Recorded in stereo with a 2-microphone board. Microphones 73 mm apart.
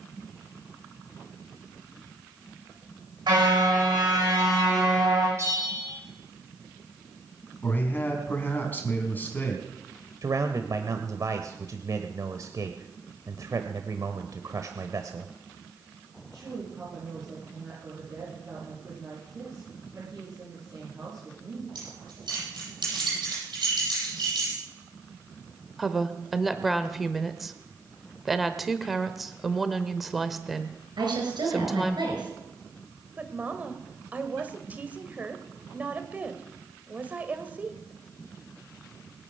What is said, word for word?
Or he had, perhaps, made a mistake. Surrounded by mountains of ice which admitted no escape, and threatened every moment to crush my vessel. Surely Papa knows I cannot go to bed without my good night kiss, but he is in the same house with me. Cover and let brown a few minutes. Then add two carrots and one onion sliced thin. I shall still Some have time. my place. But Mama, I wasn't teasing her, not a bit. Was I, Elsie?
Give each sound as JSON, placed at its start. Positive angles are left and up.
{"t": 3.3, "sound": "a car horn", "side_deg": -75, "distance_m": 9.0}
{"t": 5.4, "sound": "a bell", "side_deg": -40, "distance_m": 8.5}
{"t": 7.6, "sound": "a man speaking", "side_deg": 25, "distance_m": 4.0}
{"t": 10.2, "sound": "a man speaking", "side_deg": -50, "distance_m": 1.2}
{"t": 16.2, "sound": "a woman speaking", "side_deg": -45, "distance_m": 9.0}
{"t": 21.8, "sound": "keys jangling", "side_deg": -70, "distance_m": 9.0}
{"t": 25.8, "sound": "a woman speaking", "side_deg": 0, "distance_m": 1.2}
{"t": 31.0, "sound": "a woman speaking", "side_deg": -80, "distance_m": 5.0}
{"t": 33.2, "sound": "a woman speaking", "side_deg": -20, "distance_m": 1.9}